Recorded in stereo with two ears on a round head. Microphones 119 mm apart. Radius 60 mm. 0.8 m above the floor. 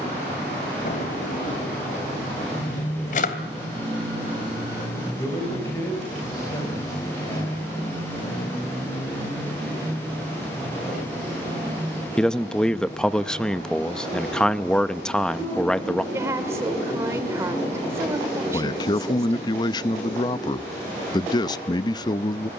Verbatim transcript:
He doesn't believe that public swimming pools and a kind word in time will right the wrong. You have so kind-hearted. By a careful manipulation of the dropper, the disc may be filled with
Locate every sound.
0.8 s a drawer: 65° left (ahead or behind), 2.5 m
5.2 s a man speaking: 25° left (ahead or behind), 4.5 m
12.2 s a man speaking: 5° left (ahead or behind), 0.7 m
16.1 s a woman speaking: 20° right (ahead or behind), 2.5 m
18.5 s a man speaking: 30° left (ahead or behind), 0.6 m